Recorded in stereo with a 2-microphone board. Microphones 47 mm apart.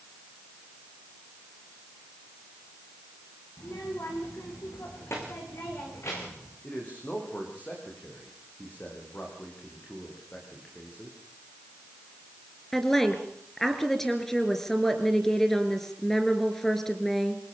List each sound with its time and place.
3.6 s a child speaking: 85° left, 8.5 m; by 6.5 s 70° left (ahead or behind), 10 m
6.6 s a man speaking: 40° left (ahead or behind), 8.5 m
12.7 s a woman speaking: 10° left (ahead or behind), 3 m